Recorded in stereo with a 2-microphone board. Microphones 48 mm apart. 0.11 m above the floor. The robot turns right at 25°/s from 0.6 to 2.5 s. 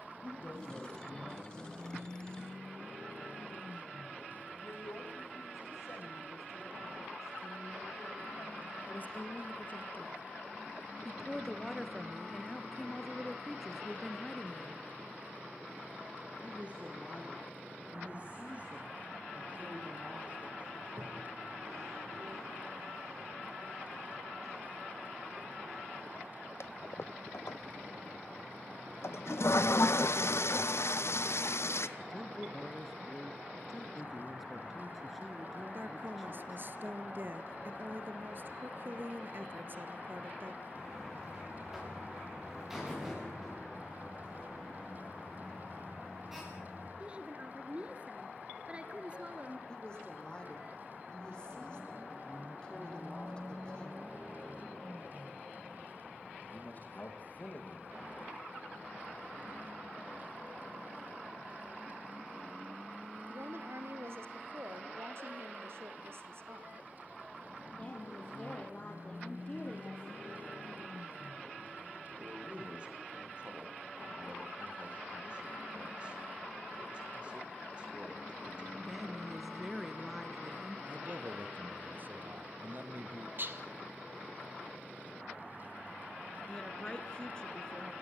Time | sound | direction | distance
0.2 | a man speaking | 140° left | 7 m
4.6 | a woman speaking | 80° left | 9.5 m
8.9 | a woman speaking | 40° left (ahead or behind) | 2.5 m
11.1 | a woman speaking | centre (ahead or behind) | 1.8 m
16.4 | a woman speaking | 30° right (ahead or behind) | 5 m
20.8 | a toilet flushing | 80° right | 3.5 m
26.6 | a toilet flushing | 70° left (ahead or behind) | 0.9 m
32.0 | a man speaking | centre (ahead or behind) | 2.0 m
35.7 | a woman speaking | 45° right (ahead or behind) | 1.6 m
40.8 | a buzzer | 5° right (ahead or behind) | 9 m
47.0 | a woman speaking | 25° right (ahead or behind) | 1.8 m
49.7 | a woman speaking | 20° left (ahead or behind) | 5.5 m
56.5 | a man speaking | 40° left (ahead or behind) | 6.5 m
63.3 | a woman speaking | 60° right (ahead or behind) | 2 m
67.7 | a woman speaking | 25° left (ahead or behind) | 3 m
72.2 | a man speaking | 25° right (ahead or behind) | 5 m
78.8 | a woman speaking | 5° right (ahead or behind) | 1.3 m
80.9 | a man speaking | 45° right (ahead or behind) | 1.9 m
83.4 | dishes clattering | 50° right (ahead or behind) | 2.5 m
86.5 | a woman speaking | 20° left (ahead or behind) | 1.8 m